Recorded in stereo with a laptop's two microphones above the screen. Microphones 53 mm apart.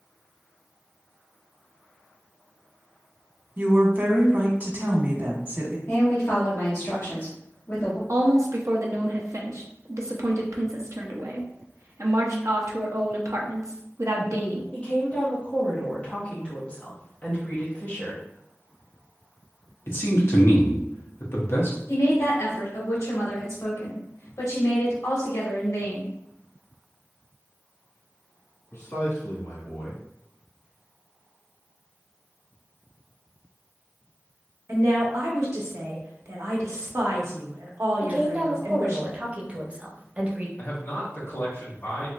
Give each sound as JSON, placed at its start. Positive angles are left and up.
{"t": 3.6, "sound": "a woman speaking", "side_deg": -35, "distance_m": 0.9}
{"t": 5.9, "sound": "a woman speaking", "side_deg": 45, "distance_m": 0.9}
{"t": 8.1, "sound": "a woman speaking", "side_deg": -70, "distance_m": 0.6}
{"t": 14.7, "sound": "a woman speaking", "side_deg": 25, "distance_m": 1.2}
{"t": 19.9, "sound": "a man speaking", "side_deg": 50, "distance_m": 0.8}
{"t": 21.9, "sound": "a woman speaking", "side_deg": 70, "distance_m": 1.4}
{"t": 28.7, "sound": "a man speaking", "side_deg": 70, "distance_m": 1.7}
{"t": 34.7, "sound": "a woman speaking", "side_deg": -60, "distance_m": 0.9}
{"t": 38.0, "sound": "a woman speaking", "side_deg": -25, "distance_m": 0.8}
{"t": 40.6, "sound": "a man speaking", "side_deg": 50, "distance_m": 1.0}